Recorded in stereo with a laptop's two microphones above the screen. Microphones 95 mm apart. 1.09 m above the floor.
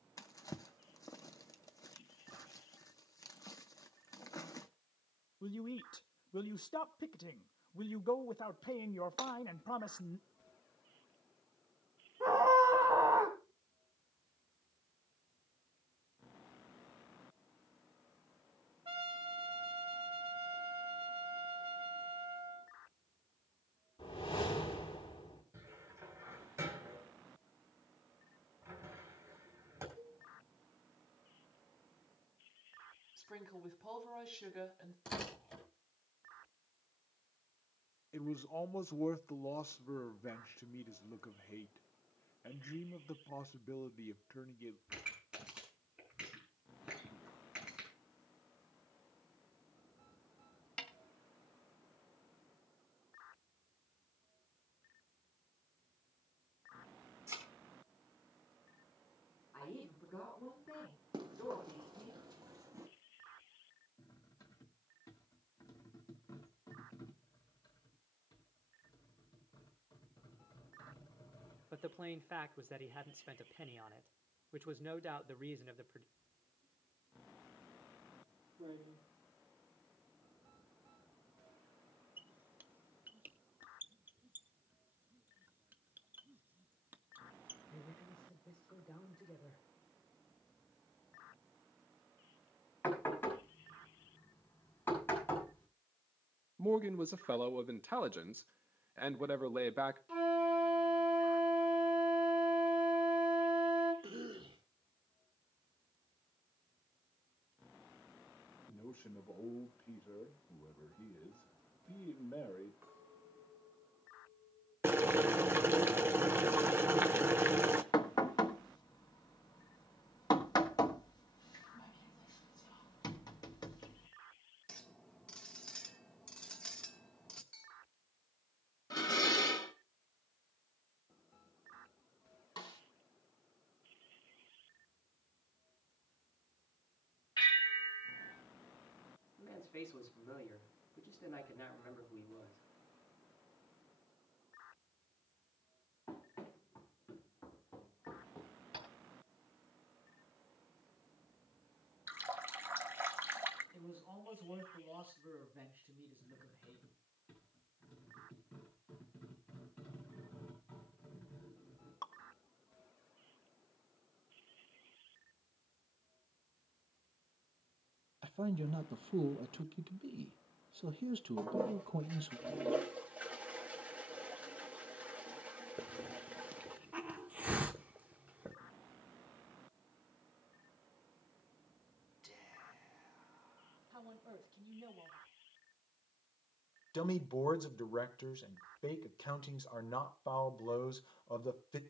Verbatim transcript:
Will you eat? Will you stop picketing? Will you go without paying your fine and promise n- Sprinkle with pulverized sugar and... It was almost worth the loss of her revenge to meet his look of hate, and dream of the possibility of turning it... I even forgot one thing. Dorothy's here. But the plain fact was that he hadn't spent a penny on it, which was no doubt the reason of the pro- Waiting. I reckon us had best go down together. Morgan was a fellow of intelligence, and whatever lay back... notion of old Peter, whoever he is, being married... The man's face was familiar, but just then I could not remember who he was. It was almost worth the loss of her revenge to meet his look of hate. I find you're not the fool I took you to be. So here's to a better acquaintance with you. How on earth can you know all that? Dummy boards of directors and fake accountings are not foul blows of the fit.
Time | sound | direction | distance
0.2 | a drawer | 35° left (ahead or behind) | 0.6 m
5.4 | a woman speaking | 50° left (ahead or behind) | 0.6 m
9.2 | breaking glass | 55° right (ahead or behind) | 4.5 m
12.2 | a scream | 35° right (ahead or behind) | 4.5 m
18.9 | a trumpet | 85° right | 1.7 m
24.0 | a whoosh | 85° left | 3.5 m
25.5 | a cupboard door | 30° right (ahead or behind) | 4 m
30.0 | a cowbell | 65° right (ahead or behind) | 1.7 m
33.2 | a woman speaking | 5° right (ahead or behind) | 3.5 m
35.0 | tearing paper | 10° left (ahead or behind) | 7 m
38.1 | a man speaking | 30° left (ahead or behind) | 0.6 m
44.9 | a pop | 10° right (ahead or behind) | 7 m
50.8 | a snare drum | 10° left (ahead or behind) | 2.5 m
57.3 | a thud | 30° right (ahead or behind) | 4 m
59.5 | a woman speaking | 15° left (ahead or behind) | 9 m
61.1 | running footsteps | 55° right (ahead or behind) | 2 m
64.0 | cutlery clinking | 40° left (ahead or behind) | 1.7 m
67.2 | cutlery clinking | 45° left (ahead or behind) | 5 m
71.7 | a man speaking | 20° right (ahead or behind) | 0.9 m
76.1 | writing | 70° right (ahead or behind) | 4 m
82.2 | a squeak | 20° right (ahead or behind) | 0.6 m
87.7 | a woman speaking | 10° left (ahead or behind) | 3 m
92.8 | knocking | 25° left (ahead or behind) | 6.5 m
96.6 | a man speaking | 20° right (ahead or behind) | 0.7 m
100.1 | a flute | 15° right (ahead or behind) | 3 m
104.0 | a cough | 70° right (ahead or behind) | 2.5 m
108.7 | a man speaking | 35° left (ahead or behind) | 1.2 m
112.8 | a clink | 20° right (ahead or behind) | 9.5 m
114.8 | boiling | 25° right (ahead or behind) | 0.8 m
117.9 | knocking | 45° left (ahead or behind) | 1.1 m
124.7 | a clink | 10° left (ahead or behind) | 1.4 m
127.5 | a bell | 10° left (ahead or behind) | 7.5 m
128.9 | dishes clattering | 40° left (ahead or behind) | 0.8 m
132.6 | a snare drum | 50° left (ahead or behind) | 4 m
137.4 | a bell | 55° left (ahead or behind) | 1.9 m
139.4 | a man speaking | 25° left (ahead or behind) | 7 m
146.1 | running footsteps | 30° left (ahead or behind) | 4.5 m
148.7 | tapping | 80° right | 4.5 m
152.1 | a running tap | 25° right (ahead or behind) | 1.2 m
153.7 | a man speaking | 20° right (ahead or behind) | 5 m
156.2 | cutlery clinking | 15° left (ahead or behind) | 8 m
162.0 | dripping | 40° left (ahead or behind) | 0.6 m
168.2 | a man speaking | 80° right | 0.7 m
171.4 | a toilet flushing | 15° right (ahead or behind) | 1.0 m
175.8 | a hiss | 15° right (ahead or behind) | 0.7 m
182.2 | whispering | centre (ahead or behind) | 5.5 m
183.9 | a woman speaking | 55° right (ahead or behind) | 3.5 m
186.9 | a man speaking | 55° left (ahead or behind) | 1.3 m